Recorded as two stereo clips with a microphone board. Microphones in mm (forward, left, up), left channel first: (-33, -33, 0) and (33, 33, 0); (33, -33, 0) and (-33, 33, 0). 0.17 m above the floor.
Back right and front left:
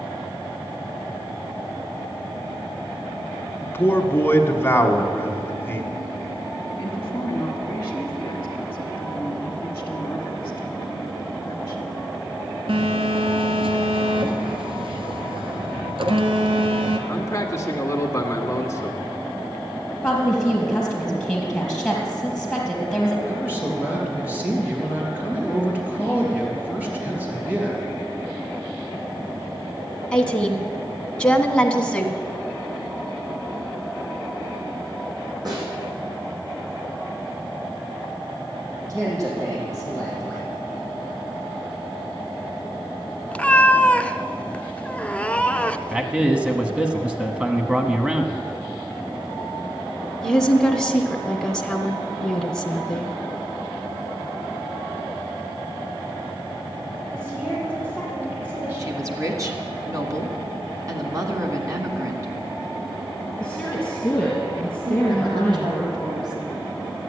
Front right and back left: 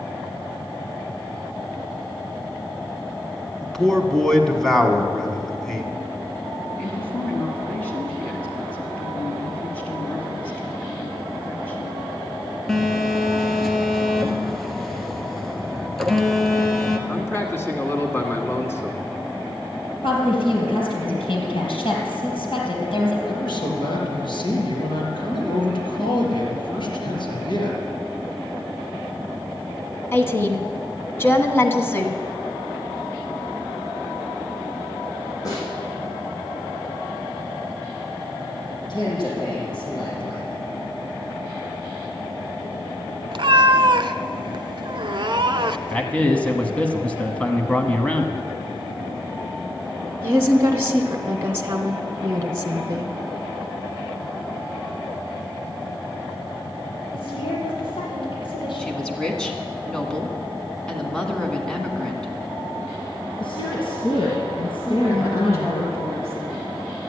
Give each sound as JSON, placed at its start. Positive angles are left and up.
{"t": 3.6, "sound": "a man speaking", "azimuth_deg": -120, "distance_m": 1.2}
{"t": 6.8, "sound": "a woman speaking", "azimuth_deg": -105, "distance_m": 1.6}
{"t": 12.7, "sound": "a phone buzzing", "azimuth_deg": 40, "distance_m": 1.3}
{"t": 17.1, "sound": "a man speaking", "azimuth_deg": -95, "distance_m": 1.7}
{"t": 20.0, "sound": "a woman speaking", "azimuth_deg": -45, "distance_m": 4.0}
{"t": 23.3, "sound": "a man speaking", "azimuth_deg": -25, "distance_m": 3.0}
{"t": 30.1, "sound": "a woman speaking", "azimuth_deg": -65, "distance_m": 1.3}
{"t": 35.5, "sound": "a snare drum", "azimuth_deg": 5, "distance_m": 6.5}
{"t": 38.9, "sound": "a man speaking", "azimuth_deg": -10, "distance_m": 6.0}
{"t": 43.3, "sound": "a cat meowing", "azimuth_deg": 150, "distance_m": 0.5}
{"t": 45.9, "sound": "a man speaking", "azimuth_deg": -5, "distance_m": 1.0}
{"t": 50.2, "sound": "a woman speaking", "azimuth_deg": 145, "distance_m": 1.1}
{"t": 57.1, "sound": "a woman speaking", "azimuth_deg": -25, "distance_m": 6.0}
{"t": 58.8, "sound": "a woman speaking", "azimuth_deg": 30, "distance_m": 1.8}
{"t": 63.4, "sound": "a woman speaking", "azimuth_deg": -55, "distance_m": 3.0}
{"t": 64.8, "sound": "a woman speaking", "azimuth_deg": 10, "distance_m": 4.5}